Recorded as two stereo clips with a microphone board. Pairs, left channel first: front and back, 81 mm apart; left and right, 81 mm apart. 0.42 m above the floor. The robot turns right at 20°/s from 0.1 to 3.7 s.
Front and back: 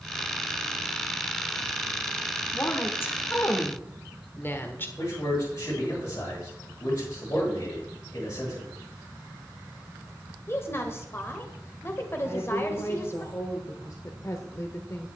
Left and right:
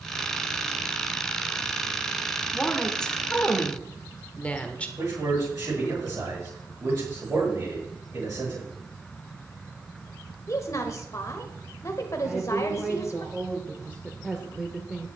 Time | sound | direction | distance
2.5 | a woman speaking | 10° left | 1.2 m
5.0 | a man speaking | 50° right | 7 m
10.5 | a woman speaking | 50° left | 1.4 m
12.2 | a woman speaking | 15° right | 1.7 m
14.0 | a woman speaking | 15° right | 1.0 m